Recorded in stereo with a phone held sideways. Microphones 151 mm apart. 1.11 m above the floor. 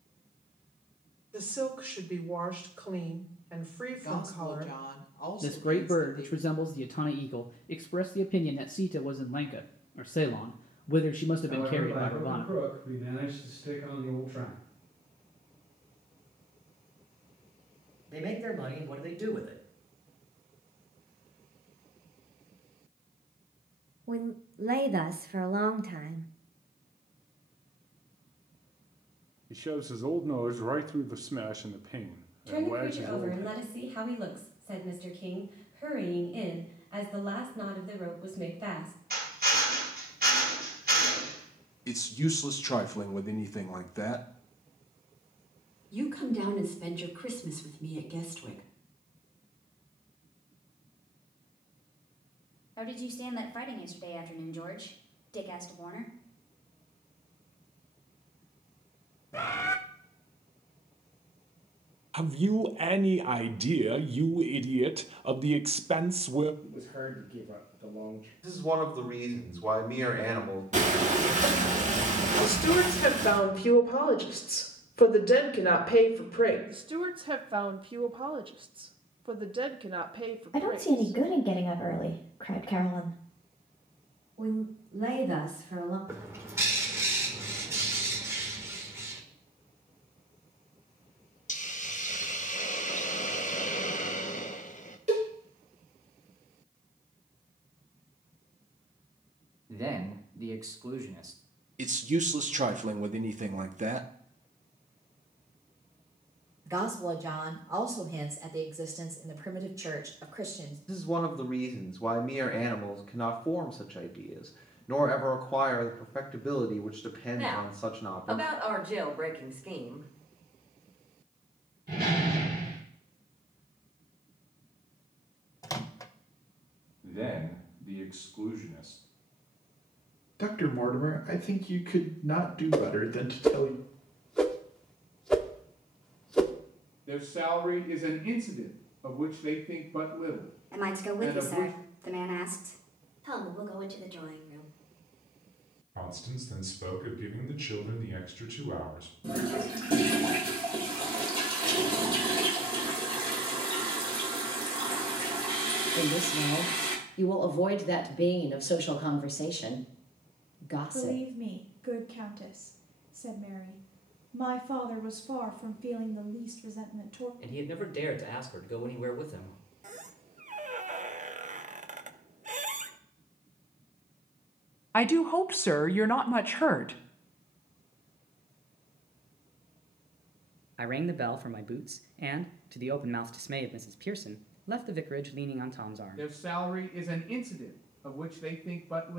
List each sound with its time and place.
1.3 s a woman speaking: 10° right (ahead or behind), 3 m
4.0 s a woman speaking: 65° left (ahead or behind), 1.3 m
5.4 s a man speaking: 55° left (ahead or behind), 0.5 m
11.5 s a man speaking: 35° right (ahead or behind), 5.5 m
18.1 s a man speaking: 20° right (ahead or behind), 3 m
24.1 s a woman speaking: 70° right (ahead or behind), 0.7 m
29.5 s a man speaking: 20° right (ahead or behind), 0.7 m
32.5 s a woman speaking: 30° right (ahead or behind), 5 m
39.1 s a drill: 75° right (ahead or behind), 4 m
41.9 s a man speaking: 20° left (ahead or behind), 0.9 m
45.9 s a woman speaking: 15° right (ahead or behind), 3.5 m
52.8 s a woman speaking: 25° left (ahead or behind), 2.5 m
59.3 s a bird: 20° left (ahead or behind), 0.7 m
62.1 s a man speaking: 40° right (ahead or behind), 0.5 m
66.6 s a man speaking: 60° right (ahead or behind), 4 m
68.4 s a man speaking: 15° right (ahead or behind), 3 m
70.7 s breathing: 50° right (ahead or behind), 1.2 m
72.4 s a woman speaking: 70° left (ahead or behind), 1.8 m
76.7 s a woman speaking: 30° right (ahead or behind), 0.8 m
80.5 s a woman speaking: 25° left (ahead or behind), 1.2 m
84.4 s a woman speaking: 55° right (ahead or behind), 3.5 m
86.1 s a bird: 20° right (ahead or behind), 1.6 m
91.5 s a hiss: 50° left (ahead or behind), 0.8 m
95.1 s a cowbell: 50° right (ahead or behind), 3 m
99.7 s a man speaking: 20° right (ahead or behind), 1.3 m
101.8 s a man speaking: 50° right (ahead or behind), 0.9 m
106.7 s a woman speaking: 20° right (ahead or behind), 3 m
110.9 s a man speaking: 5° left (ahead or behind), 1.0 m
117.4 s a woman speaking: 10° right (ahead or behind), 2 m
121.9 s a door slam: 85° right, 3 m
125.6 s a microwave: 20° left (ahead or behind), 0.5 m
127.0 s a man speaking: 25° right (ahead or behind), 1.9 m
130.4 s a man speaking: 80° left, 1.9 m
132.7 s a whoosh: 5° left (ahead or behind), 0.8 m
137.1 s a man speaking: 50° right (ahead or behind), 1.7 m
140.7 s a woman speaking: 15° right (ahead or behind), 2.5 m
143.2 s a woman speaking: 35° right (ahead or behind), 3 m
145.9 s a man speaking: 80° right, 4 m
149.2 s a toilet flushing: 30° right (ahead or behind), 2.5 m
155.9 s a woman speaking: 80° left, 1.7 m
160.9 s a woman speaking: 65° right (ahead or behind), 1.7 m
167.4 s a man speaking: 70° left (ahead or behind), 1.8 m
169.8 s a squeak: 50° right (ahead or behind), 0.5 m
174.9 s a woman speaking: 15° left (ahead or behind), 0.5 m
180.8 s a man speaking: 85° right, 0.5 m
186.2 s a man speaking: centre (ahead or behind), 1.2 m